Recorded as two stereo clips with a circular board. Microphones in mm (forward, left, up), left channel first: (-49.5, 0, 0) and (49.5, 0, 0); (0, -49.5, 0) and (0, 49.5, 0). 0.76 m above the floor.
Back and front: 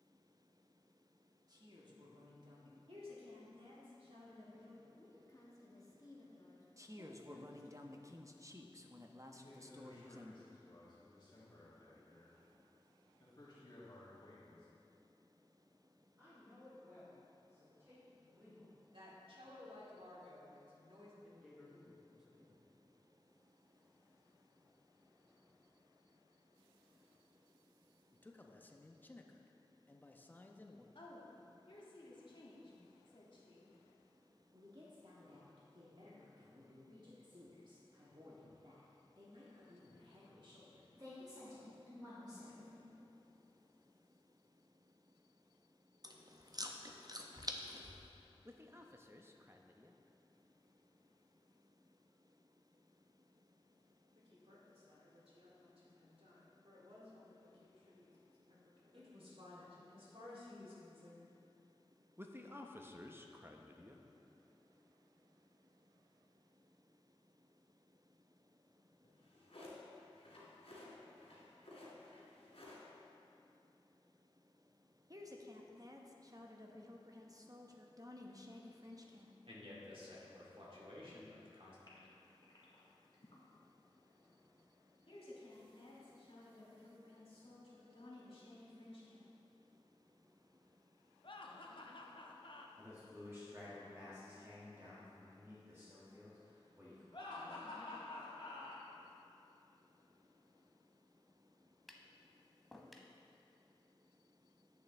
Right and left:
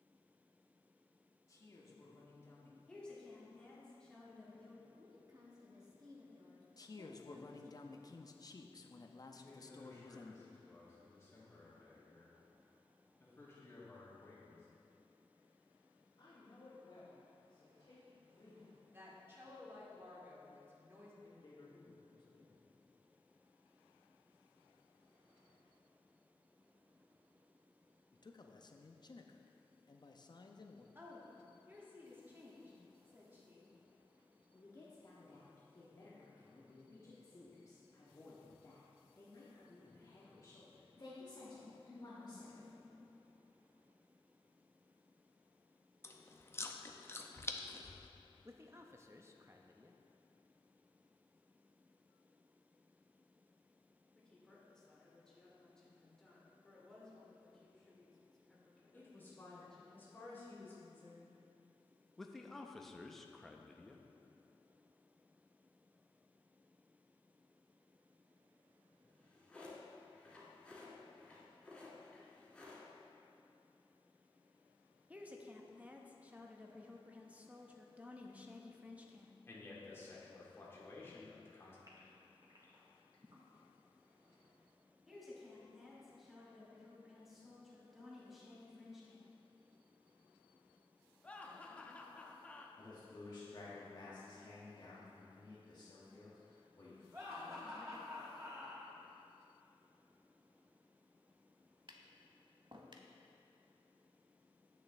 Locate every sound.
1.5 s a man speaking: 40° right, 1.3 m; by 2.8 s 25° right, 1.9 m
2.9 s a woman speaking: 10° right, 2 m
4.9 s a woman speaking: 135° left, 1.4 m
6.8 s a man speaking: 50° right, 0.7 m
9.3 s a man speaking: 150° right, 1.9 m
16.2 s a woman speaking: 55° right, 3 m
18.9 s a woman speaking: 25° left, 1.9 m
21.2 s a man speaking: 85° right, 1.4 m
28.1 s a man speaking: 115° right, 0.5 m
30.9 s a woman speaking: 155° left, 1.7 m
34.5 s a woman speaking: 35° right, 1.2 m
41.0 s a woman speaking: 50° right, 2.5 m
46.0 s chewing: 35° right, 0.6 m
48.5 s a man speaking: 45° left, 0.5 m
54.1 s a woman speaking: 5° right, 2.5 m
58.9 s a woman speaking: 20° right, 2.5 m
62.2 s a man speaking: 10° right, 0.6 m
69.0 s a drawer: 170° right, 2 m
75.1 s a woman speaking: 20° left, 0.8 m
79.5 s a man speaking: 25° right, 2 m
81.9 s a gasp: 145° left, 1.7 m
85.1 s a woman speaking: 175° left, 3 m
91.2 s laughter: 165° right, 0.9 m
92.8 s a man speaking: 60° right, 1.7 m
97.1 s laughter: 145° left, 2.5 m
101.9 s tapping: 90° left, 0.8 m